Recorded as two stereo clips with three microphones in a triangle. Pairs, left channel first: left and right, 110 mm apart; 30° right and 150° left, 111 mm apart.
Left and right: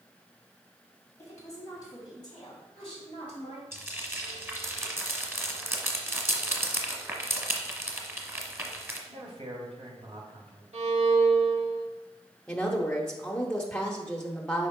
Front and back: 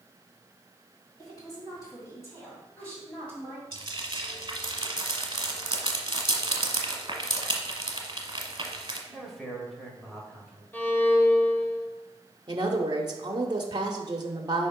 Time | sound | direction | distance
1.2 | a woman speaking | 25° left | 3 m
3.7 | frying | 160° right | 1.3 m
9.1 | a man speaking | 120° right | 2.0 m
10.7 | a violin | 105° right | 1.1 m
12.5 | a woman speaking | 170° left | 0.8 m